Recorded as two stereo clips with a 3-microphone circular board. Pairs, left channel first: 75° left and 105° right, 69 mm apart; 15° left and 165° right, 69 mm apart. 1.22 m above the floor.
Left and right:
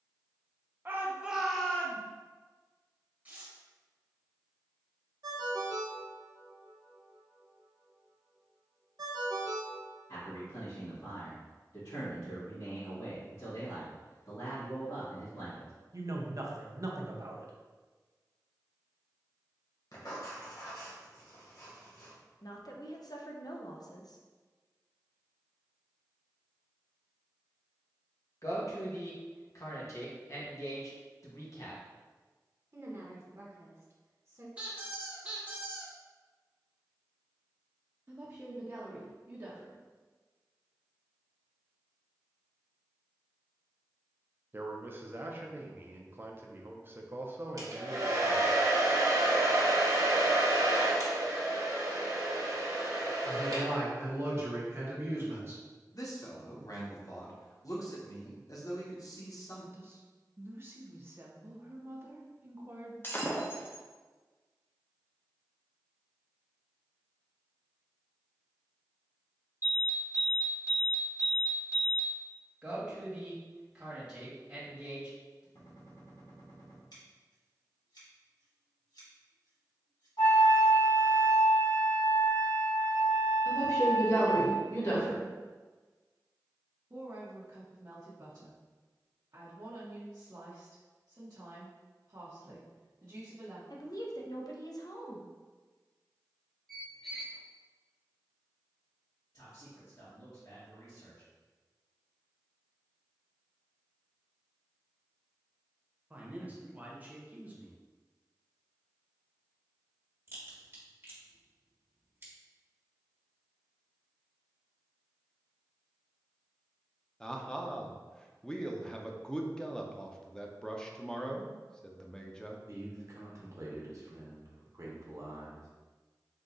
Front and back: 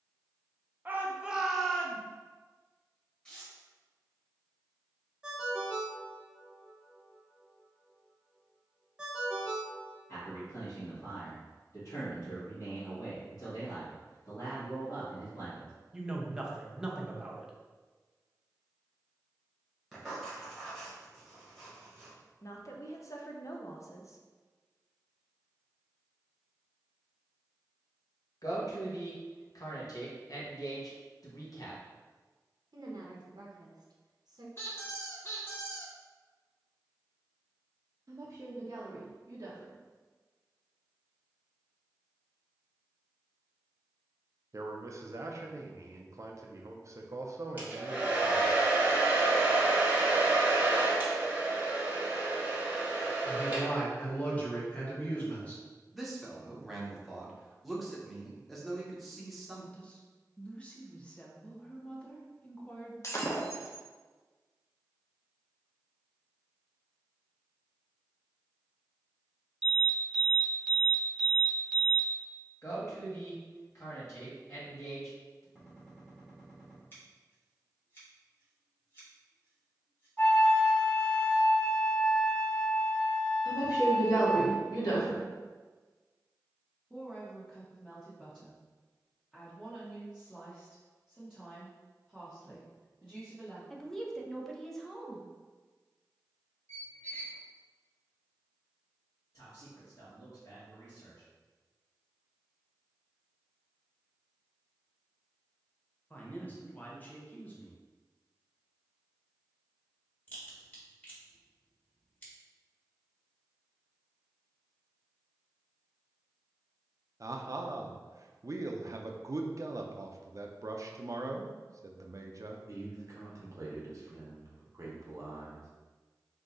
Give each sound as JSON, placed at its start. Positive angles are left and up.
{"t": 0.8, "sound": "a shout", "azimuth_deg": -125, "distance_m": 0.6}
{"t": 3.2, "sound": "tearing paper", "azimuth_deg": -50, "distance_m": 1.1}
{"t": 5.2, "sound": "a ringtone", "azimuth_deg": -85, "distance_m": 0.7}
{"t": 10.1, "sound": "a man speaking", "azimuth_deg": 55, "distance_m": 1.7}
{"t": 15.9, "sound": "a man speaking", "azimuth_deg": -85, "distance_m": 0.7}
{"t": 19.9, "sound": "writing", "azimuth_deg": 105, "distance_m": 1.6}
{"t": 22.4, "sound": "a woman speaking", "azimuth_deg": 55, "distance_m": 0.6}
{"t": 28.4, "sound": "a man speaking", "azimuth_deg": 40, "distance_m": 1.2}
{"t": 32.7, "sound": "a woman speaking", "azimuth_deg": -150, "distance_m": 0.8}
{"t": 34.6, "sound": "a squeak", "azimuth_deg": -35, "distance_m": 1.3}
{"t": 38.1, "sound": "a woman speaking", "azimuth_deg": -140, "distance_m": 0.8}
{"t": 44.5, "sound": "a man speaking", "azimuth_deg": -150, "distance_m": 0.6}
{"t": 47.6, "sound": "a hair dryer", "azimuth_deg": -105, "distance_m": 1.0}
{"t": 53.2, "sound": "a man speaking", "azimuth_deg": -55, "distance_m": 1.3}
{"t": 55.9, "sound": "a man speaking", "azimuth_deg": 110, "distance_m": 1.1}
{"t": 59.7, "sound": "a woman speaking", "azimuth_deg": -55, "distance_m": 0.8}
{"t": 63.0, "sound": "breaking glass", "azimuth_deg": 35, "distance_m": 0.6}
{"t": 69.6, "sound": "an alarm", "azimuth_deg": 105, "distance_m": 1.7}
{"t": 72.6, "sound": "a man speaking", "azimuth_deg": -25, "distance_m": 1.5}
{"t": 75.5, "sound": "a gunshot", "azimuth_deg": 100, "distance_m": 1.4}
{"t": 76.9, "sound": "scissors", "azimuth_deg": 75, "distance_m": 1.7}
{"t": 80.2, "sound": "a flute", "azimuth_deg": 80, "distance_m": 1.3}
{"t": 83.5, "sound": "a woman speaking", "azimuth_deg": 30, "distance_m": 1.6}
{"t": 86.9, "sound": "a woman speaking", "azimuth_deg": -65, "distance_m": 1.0}
{"t": 93.7, "sound": "a woman speaking", "azimuth_deg": 100, "distance_m": 0.8}
{"t": 96.7, "sound": "a squeak", "azimuth_deg": -5, "distance_m": 0.7}
{"t": 99.3, "sound": "a man speaking", "azimuth_deg": 55, "distance_m": 1.9}
{"t": 106.1, "sound": "a man speaking", "azimuth_deg": -45, "distance_m": 1.0}
{"t": 110.3, "sound": "a crack", "azimuth_deg": -50, "distance_m": 1.7}
{"t": 117.2, "sound": "a man speaking", "azimuth_deg": 155, "distance_m": 0.5}
{"t": 122.7, "sound": "a man speaking", "azimuth_deg": -135, "distance_m": 1.1}